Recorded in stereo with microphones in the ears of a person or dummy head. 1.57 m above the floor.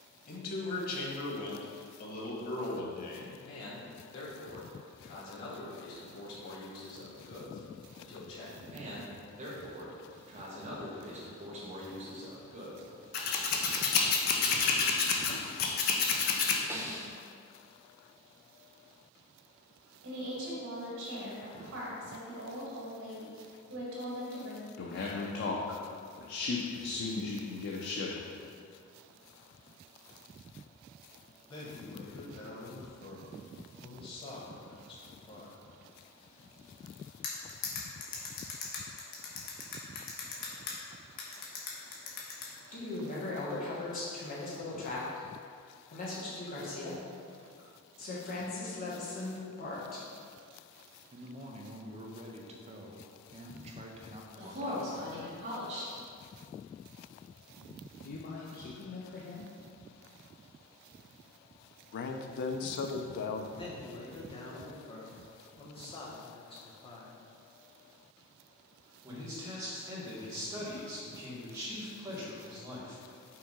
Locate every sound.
0.3 s a man speaking: 50° left (ahead or behind), 1.6 m
3.4 s a man speaking: 70° left (ahead or behind), 2 m
8.7 s a man speaking: 35° right (ahead or behind), 1.5 m
13.1 s scissors: 60° left (ahead or behind), 0.7 m
16.7 s a snare drum: 15° right (ahead or behind), 0.7 m
20.0 s a woman speaking: 75° right (ahead or behind), 2 m
24.8 s a man speaking: 60° left (ahead or behind), 0.8 m
31.5 s a man speaking: 25° left (ahead or behind), 1.0 m
37.2 s cutlery clinking: 55° left (ahead or behind), 1.3 m
42.7 s a man speaking: 50° left (ahead or behind), 1.6 m
48.0 s a woman speaking: 55° left (ahead or behind), 1.8 m
51.1 s a man speaking: 25° right (ahead or behind), 0.5 m
54.4 s a woman speaking: 30° right (ahead or behind), 2 m
58.0 s a man speaking: 50° left (ahead or behind), 0.7 m
61.9 s a man speaking: 55° left (ahead or behind), 0.7 m
63.6 s a man speaking: 30° left (ahead or behind), 1.3 m
69.0 s a man speaking: 10° right (ahead or behind), 1.8 m